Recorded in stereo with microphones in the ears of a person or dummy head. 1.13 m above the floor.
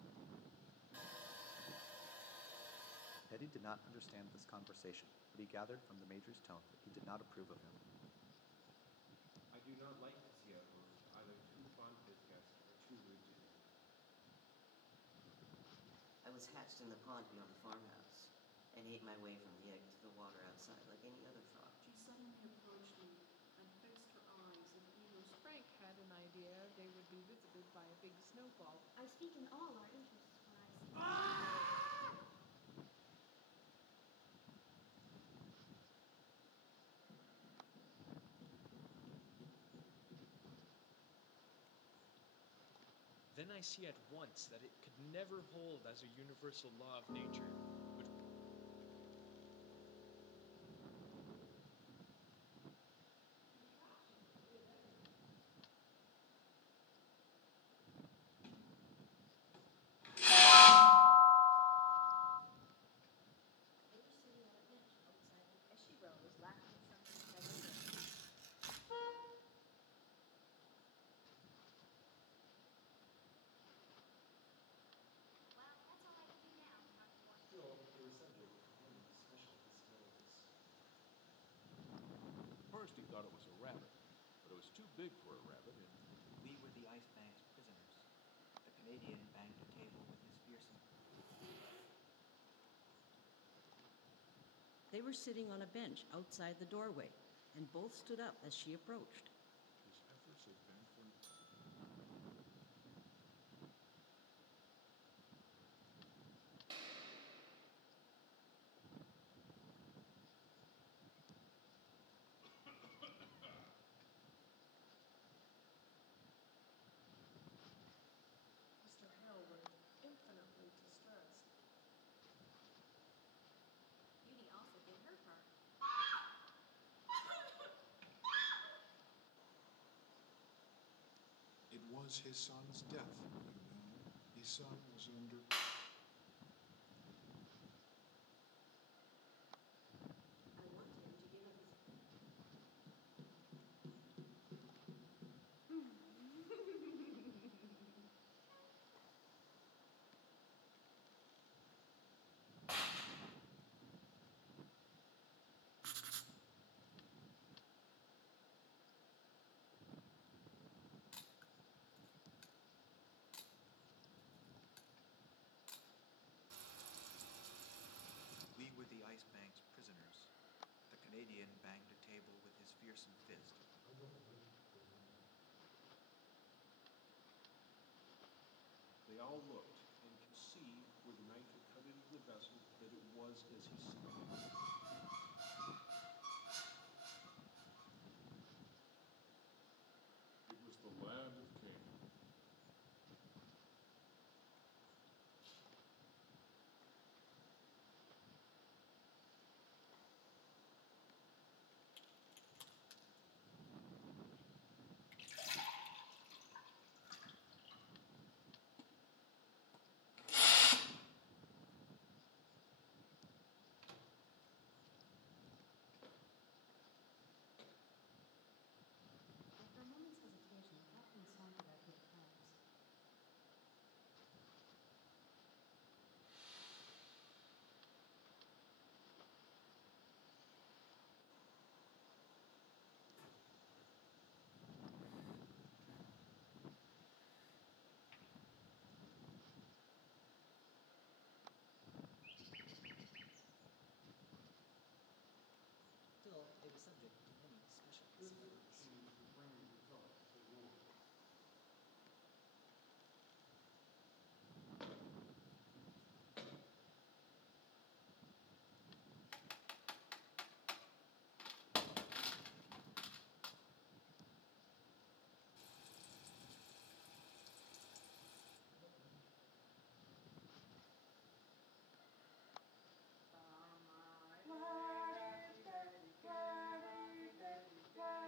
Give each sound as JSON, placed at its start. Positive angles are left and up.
{"t": 0.9, "sound": "sawing", "side_deg": -5, "distance_m": 2.0}
{"t": 3.3, "sound": "a man speaking", "side_deg": 10, "distance_m": 0.6}
{"t": 9.5, "sound": "a man speaking", "side_deg": -45, "distance_m": 1.5}
{"t": 16.2, "sound": "a man speaking", "side_deg": -15, "distance_m": 1.8}
{"t": 21.8, "sound": "a woman speaking", "side_deg": -60, "distance_m": 2.5}
{"t": 25.4, "sound": "a woman speaking", "side_deg": -10, "distance_m": 0.8}
{"t": 29.0, "sound": "a woman speaking", "side_deg": 35, "distance_m": 2.0}
{"t": 30.9, "sound": "a scream", "side_deg": -80, "distance_m": 4.5}
{"t": 37.1, "sound": "footsteps", "side_deg": 25, "distance_m": 3.5}
{"t": 43.3, "sound": "a man speaking", "side_deg": 40, "distance_m": 0.6}
{"t": 47.1, "sound": "a piano", "side_deg": 30, "distance_m": 7.0}
{"t": 53.5, "sound": "a woman speaking", "side_deg": 25, "distance_m": 9.5}
{"t": 58.4, "sound": "a splash", "side_deg": 15, "distance_m": 5.5}
{"t": 60.3, "sound": "a chime", "side_deg": 25, "distance_m": 1.2}
{"t": 63.9, "sound": "a woman speaking", "side_deg": -35, "distance_m": 6.5}
{"t": 65.7, "sound": "a woman speaking", "side_deg": 0, "distance_m": 2.5}
{"t": 67.0, "sound": "tearing paper", "side_deg": -65, "distance_m": 1.1}
{"t": 68.9, "sound": "a car horn", "side_deg": 75, "distance_m": 4.0}
{"t": 75.5, "sound": "a woman speaking", "side_deg": -70, "distance_m": 5.0}
{"t": 77.5, "sound": "a man speaking", "side_deg": -10, "distance_m": 8.0}
{"t": 82.7, "sound": "a man speaking", "side_deg": 20, "distance_m": 0.6}
{"t": 86.4, "sound": "a man speaking", "side_deg": 25, "distance_m": 1.4}
{"t": 90.9, "sound": "a zipper", "side_deg": -75, "distance_m": 5.5}
{"t": 94.9, "sound": "a woman speaking", "side_deg": 55, "distance_m": 0.5}
{"t": 99.8, "sound": "a man speaking", "side_deg": -60, "distance_m": 0.7}
{"t": 101.2, "sound": "a buzzer", "side_deg": -25, "distance_m": 3.5}
{"t": 106.7, "sound": "an explosion", "side_deg": -20, "distance_m": 1.6}
{"t": 112.4, "sound": "a cough", "side_deg": 30, "distance_m": 3.0}
{"t": 118.8, "sound": "a woman speaking", "side_deg": 65, "distance_m": 2.5}
{"t": 124.2, "sound": "a woman speaking", "side_deg": 65, "distance_m": 2.0}
{"t": 125.8, "sound": "a scream", "side_deg": -80, "distance_m": 2.0}
{"t": 131.7, "sound": "a man speaking", "side_deg": 60, "distance_m": 1.2}
{"t": 135.5, "sound": "a clap", "side_deg": -5, "distance_m": 1.7}
{"t": 140.6, "sound": "a woman speaking", "side_deg": -80, "distance_m": 4.0}
{"t": 141.9, "sound": "footsteps", "side_deg": -15, "distance_m": 1.9}
{"t": 145.7, "sound": "laughter", "side_deg": 50, "distance_m": 1.6}
{"t": 148.5, "sound": "a flute", "side_deg": 85, "distance_m": 2.5}
{"t": 152.7, "sound": "a gunshot", "side_deg": -15, "distance_m": 1.5}
{"t": 155.8, "sound": "writing", "side_deg": -60, "distance_m": 0.5}
{"t": 161.1, "sound": "a camera shutter", "side_deg": 15, "distance_m": 1.1}
{"t": 166.5, "sound": "frying", "side_deg": -85, "distance_m": 1.6}
{"t": 168.6, "sound": "a man speaking", "side_deg": 75, "distance_m": 1.2}
{"t": 173.8, "sound": "a man speaking", "side_deg": 20, "distance_m": 5.0}
{"t": 179.1, "sound": "a man speaking", "side_deg": 30, "distance_m": 1.6}
{"t": 184.1, "sound": "a squeak", "side_deg": -70, "distance_m": 3.0}
{"t": 190.5, "sound": "a man speaking", "side_deg": -20, "distance_m": 1.7}
{"t": 195.4, "sound": "tape being pulled", "side_deg": 35, "distance_m": 9.5}
{"t": 202.0, "sound": "a crack", "side_deg": 50, "distance_m": 3.5}
{"t": 205.2, "sound": "a splash", "side_deg": 50, "distance_m": 4.5}
{"t": 208.8, "sound": "a splash", "side_deg": 20, "distance_m": 1.5}
{"t": 213.8, "sound": "a microwave", "side_deg": -75, "distance_m": 1.4}
{"t": 216.0, "sound": "footsteps", "side_deg": 15, "distance_m": 5.5}
{"t": 219.6, "sound": "a woman speaking", "side_deg": 75, "distance_m": 4.0}
{"t": 226.2, "sound": "breathing", "side_deg": 0, "distance_m": 4.0}
{"t": 233.2, "sound": "breathing", "side_deg": 60, "distance_m": 3.5}
{"t": 238.1, "sound": "tapping", "side_deg": 80, "distance_m": 3.0}
{"t": 242.2, "sound": "a bird", "side_deg": -10, "distance_m": 2.0}
{"t": 246.2, "sound": "a man speaking", "side_deg": 65, "distance_m": 1.4}
{"t": 248.2, "sound": "a man speaking", "side_deg": 20, "distance_m": 5.0}
{"t": 254.8, "sound": "footsteps", "side_deg": 5, "distance_m": 6.0}
{"t": 259.3, "sound": "typing on a keyboard", "side_deg": 15, "distance_m": 1.1}
{"t": 265.6, "sound": "frying", "side_deg": 70, "distance_m": 2.0}
{"t": 268.7, "sound": "a man speaking", "side_deg": -65, "distance_m": 5.0}
{"t": 273.3, "sound": "singing", "side_deg": -10, "distance_m": 0.9}